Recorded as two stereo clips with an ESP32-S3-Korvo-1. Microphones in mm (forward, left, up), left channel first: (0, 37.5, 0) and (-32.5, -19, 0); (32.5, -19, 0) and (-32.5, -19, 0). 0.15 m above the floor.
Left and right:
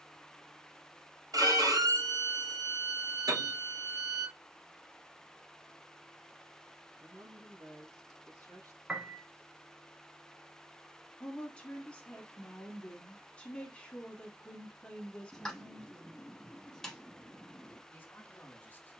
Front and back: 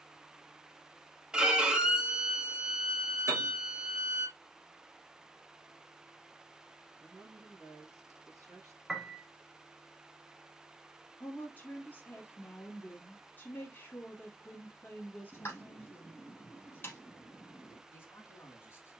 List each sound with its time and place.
1.3 s a violin: 100° right, 0.9 m
3.3 s a piano: 140° right, 3.5 m
7.0 s a woman speaking: 140° right, 3 m
8.9 s a piano: 80° right, 0.8 m
11.2 s a woman speaking: 10° left, 1.2 m
15.3 s a pop: 20° right, 1.0 m
17.9 s a man speaking: 10° left, 1.8 m